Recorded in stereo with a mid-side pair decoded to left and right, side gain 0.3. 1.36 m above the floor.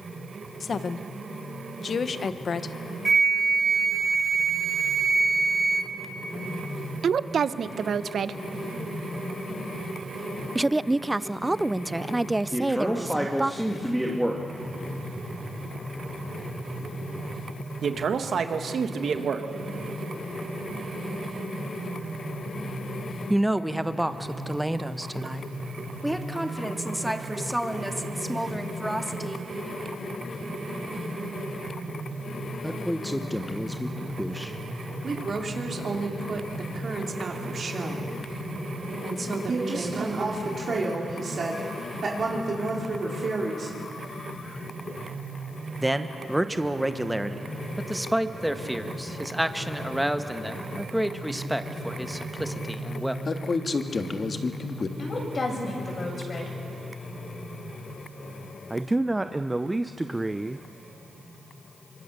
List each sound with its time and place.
0.6 s a woman speaking: 60° left, 1.1 m
3.0 s a flute: 50° right, 1.1 m
7.0 s a woman speaking: 70° right, 0.7 m
10.6 s a woman speaking: 15° right, 0.5 m
12.5 s a man speaking: straight ahead, 2 m
17.8 s a man speaking: 65° right, 1.4 m
23.3 s a woman speaking: 10° right, 1.2 m
26.0 s a woman speaking: 5° right, 2.5 m
32.6 s a man speaking: 10° left, 1.4 m
35.0 s a woman speaking: 55° right, 3 m
39.5 s a woman speaking: 55° right, 4.5 m
45.8 s a man speaking: 10° right, 1.3 m
47.8 s a man speaking: 5° right, 1.5 m
53.2 s a man speaking: 50° left, 2.0 m
55.0 s a woman speaking: 45° left, 8 m
58.7 s a man speaking: 20° right, 0.6 m